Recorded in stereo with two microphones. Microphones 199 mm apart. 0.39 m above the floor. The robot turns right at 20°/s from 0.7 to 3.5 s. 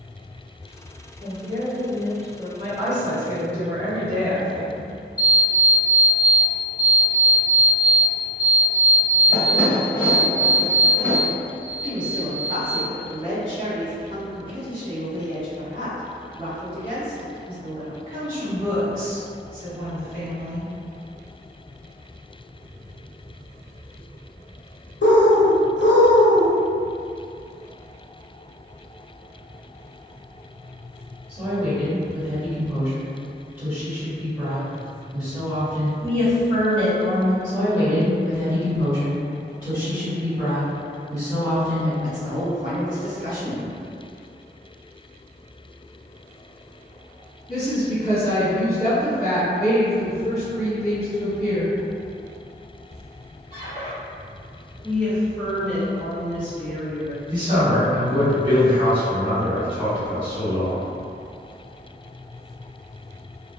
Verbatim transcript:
Yeah, very interesting. My eyesight's getting dimmer every day, I feel. He was still a classic, red cherries plump coquettishly over the edge of her hat, rattled against it as the widow. Comes from books, said one of the family. So I waited, with heavy composure, till she should be brought, who so often We affirm it, Norman. So I waited, with heavy composure, till she should be brought, who so often had That's the whole point of this discussion. This is because I have used up the fat waiting for the first green things to appear. We affirm it, ominous barrier. This summer, I'm going to build the house for Mother I've talked about so long.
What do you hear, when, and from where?
1.2 s a woman speaking: 20° right (ahead or behind), 1.3 m; by 2.5 s 30° right (ahead or behind), 1.3 m
2.6 s a woman speaking: 35° right (ahead or behind), 1.6 m; by 4.8 s 45° right (ahead or behind), 1.6 m
5.2 s an alarm clock: 50° left (ahead or behind), 0.8 m
11.8 s a woman speaking: 25° right (ahead or behind), 1.2 m
18.1 s a woman speaking: 45° right (ahead or behind), 1.4 m
25.0 s a bird: 75° left (ahead or behind), 0.5 m
31.3 s a woman speaking: 15° right (ahead or behind), 1.1 m
36.0 s a woman speaking: 45° right (ahead or behind), 1.7 m
37.4 s a woman speaking: 20° left (ahead or behind), 1.8 m
42.0 s a man speaking: 45° right (ahead or behind), 1.2 m
47.5 s a woman speaking: 40° left (ahead or behind), 1.2 m
52.9 s a squeak: 50° right (ahead or behind), 1.5 m
54.8 s a woman speaking: 10° left (ahead or behind), 0.8 m
57.3 s a man speaking: 40° right (ahead or behind), 1.8 m